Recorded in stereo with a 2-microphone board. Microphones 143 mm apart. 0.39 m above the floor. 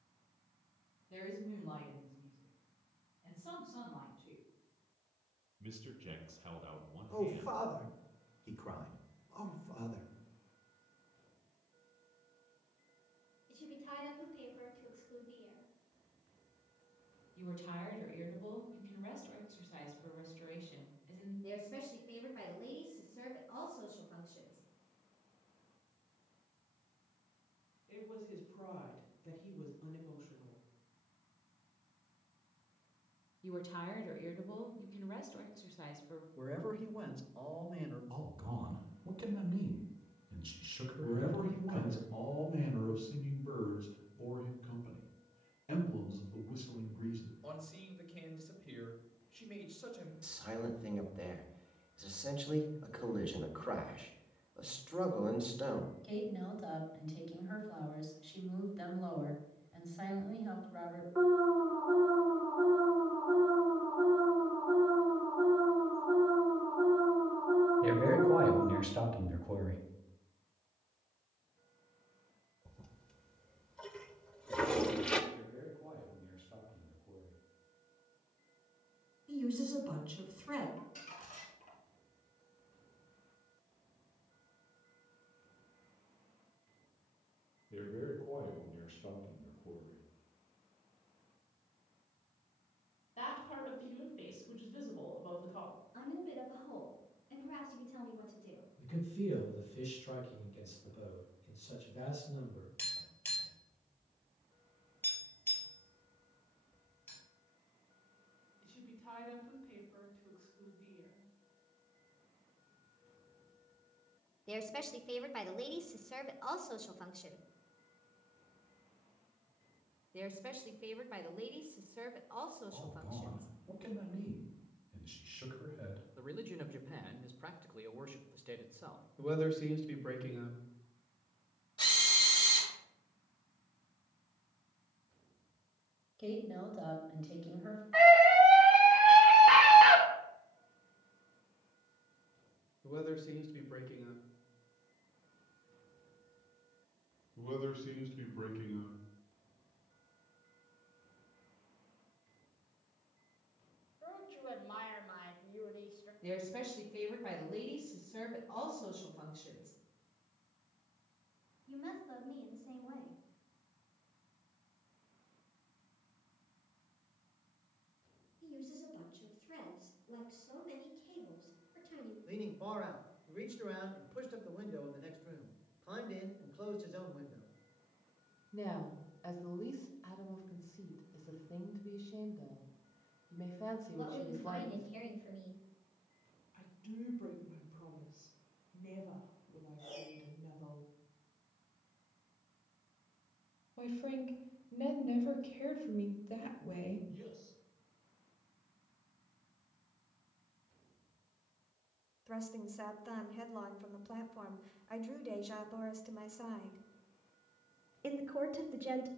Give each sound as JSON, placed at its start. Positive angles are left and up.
{"t": 1.1, "sound": "a woman speaking", "side_deg": 60, "distance_m": 2.5}
{"t": 5.6, "sound": "a man speaking", "side_deg": -50, "distance_m": 1.3}
{"t": 7.1, "sound": "a man speaking", "side_deg": 20, "distance_m": 1.6}
{"t": 13.5, "sound": "a woman speaking", "side_deg": 60, "distance_m": 4.0}
{"t": 17.4, "sound": "a woman speaking", "side_deg": 60, "distance_m": 3.5}
{"t": 21.4, "sound": "a woman speaking", "side_deg": 25, "distance_m": 4.0}
{"t": 27.9, "sound": "a woman speaking", "side_deg": 55, "distance_m": 4.0}
{"t": 33.4, "sound": "a woman speaking", "side_deg": 25, "distance_m": 1.0}
{"t": 36.4, "sound": "a man speaking", "side_deg": 5, "distance_m": 1.4}
{"t": 38.1, "sound": "a man speaking", "side_deg": -35, "distance_m": 1.5}
{"t": 41.0, "sound": "a man speaking", "side_deg": 60, "distance_m": 2.5}
{"t": 47.4, "sound": "a man speaking", "side_deg": 5, "distance_m": 2.0}
{"t": 50.2, "sound": "a man speaking", "side_deg": -10, "distance_m": 1.3}
{"t": 56.0, "sound": "a woman speaking", "side_deg": 0, "distance_m": 4.0}
{"t": 61.1, "sound": "an alarm", "side_deg": 0, "distance_m": 1.6}
{"t": 67.8, "sound": "a man speaking", "side_deg": 10, "distance_m": 3.0}
{"t": 72.7, "sound": "a toilet flushing", "side_deg": 5, "distance_m": 0.7}
{"t": 75.3, "sound": "a man speaking", "side_deg": 10, "distance_m": 2.5}
{"t": 79.3, "sound": "a woman speaking", "side_deg": -5, "distance_m": 3.5}
{"t": 80.8, "sound": "crumpling", "side_deg": 70, "distance_m": 1.7}
{"t": 87.7, "sound": "a man speaking", "side_deg": 50, "distance_m": 1.8}
{"t": 93.2, "sound": "a woman speaking", "side_deg": 60, "distance_m": 3.0}
{"t": 95.9, "sound": "a woman speaking", "side_deg": 70, "distance_m": 4.0}
{"t": 98.8, "sound": "a man speaking", "side_deg": 55, "distance_m": 5.0}
{"t": 102.8, "sound": "tapping", "side_deg": 10, "distance_m": 4.0}
{"t": 108.6, "sound": "a woman speaking", "side_deg": 10, "distance_m": 4.0}
{"t": 114.5, "sound": "a woman speaking", "side_deg": 5, "distance_m": 0.8}
{"t": 120.1, "sound": "a woman speaking", "side_deg": -10, "distance_m": 0.8}
{"t": 122.7, "sound": "a man speaking", "side_deg": -5, "distance_m": 1.9}
{"t": 126.2, "sound": "a man speaking", "side_deg": -15, "distance_m": 0.8}
{"t": 129.2, "sound": "a man speaking", "side_deg": -5, "distance_m": 1.3}
{"t": 131.8, "sound": "a drill", "side_deg": 35, "distance_m": 5.0}
{"t": 136.2, "sound": "a woman speaking", "side_deg": -5, "distance_m": 1.4}
{"t": 137.9, "sound": "a scream", "side_deg": -5, "distance_m": 2.5}
{"t": 142.8, "sound": "a man speaking", "side_deg": 30, "distance_m": 1.3}
{"t": 147.4, "sound": "a man speaking", "side_deg": 65, "distance_m": 2.0}
{"t": 154.0, "sound": "a woman speaking", "side_deg": 30, "distance_m": 1.5}
{"t": 156.2, "sound": "a woman speaking", "side_deg": 10, "distance_m": 2.5}
{"t": 161.7, "sound": "a woman speaking", "side_deg": 30, "distance_m": 3.0}
{"t": 168.4, "sound": "a woman speaking", "side_deg": 75, "distance_m": 4.0}
{"t": 172.3, "sound": "a man speaking", "side_deg": -10, "distance_m": 1.9}
{"t": 178.5, "sound": "a woman speaking", "side_deg": 25, "distance_m": 1.5}
{"t": 183.9, "sound": "a woman speaking", "side_deg": 65, "distance_m": 4.0}
{"t": 186.5, "sound": "a woman speaking", "side_deg": 75, "distance_m": 3.0}
{"t": 189.8, "sound": "a piano", "side_deg": 55, "distance_m": 4.5}
{"t": 193.8, "sound": "a woman speaking", "side_deg": 55, "distance_m": 1.5}
{"t": 197.1, "sound": "a man speaking", "side_deg": 0, "distance_m": 4.5}
{"t": 202.3, "sound": "a woman speaking", "side_deg": 0, "distance_m": 1.2}
{"t": 208.0, "sound": "a woman speaking", "side_deg": -15, "distance_m": 0.8}